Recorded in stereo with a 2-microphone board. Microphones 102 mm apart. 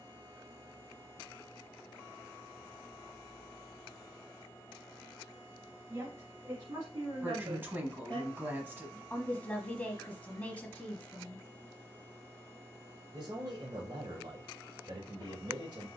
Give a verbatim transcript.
Yep, it must be remembered. Bertram twinkled and glanced at me. On this lovely day, Crystal, nature pleads for me. It's only in the latter light that it can be admitted and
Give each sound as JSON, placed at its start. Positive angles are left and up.
{"t": 5.9, "sound": "a woman speaking", "side_deg": -25, "distance_m": 1.2}
{"t": 7.2, "sound": "a woman speaking", "side_deg": -20, "distance_m": 1.2}
{"t": 9.1, "sound": "a woman speaking", "side_deg": 15, "distance_m": 1.0}
{"t": 13.1, "sound": "a man speaking", "side_deg": -55, "distance_m": 3.0}